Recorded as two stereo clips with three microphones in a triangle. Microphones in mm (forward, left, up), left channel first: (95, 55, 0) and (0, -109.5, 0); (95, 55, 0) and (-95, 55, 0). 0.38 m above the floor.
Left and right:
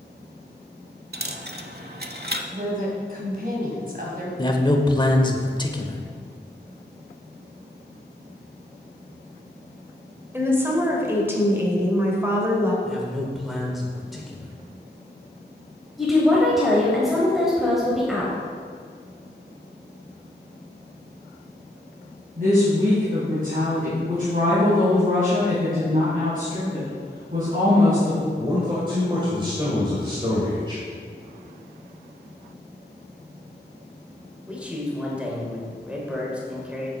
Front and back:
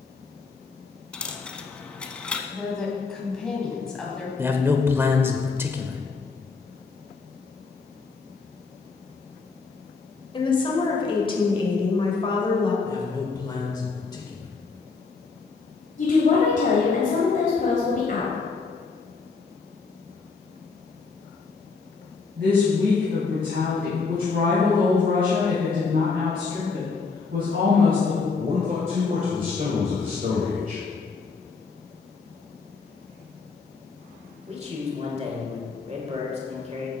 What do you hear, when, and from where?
1.1 s a dropped coin: 85° right, 0.7 m
2.5 s a woman speaking: 85° right, 2.5 m
4.4 s a man speaking: 110° left, 0.9 m
10.3 s a woman speaking: 50° right, 1.8 m
12.8 s a man speaking: 30° right, 1.2 m
16.0 s a woman speaking: 30° right, 1.9 m
22.4 s a woman speaking: 160° right, 3 m
28.4 s a man speaking: 170° right, 1.7 m
34.5 s a man speaking: 160° left, 1.4 m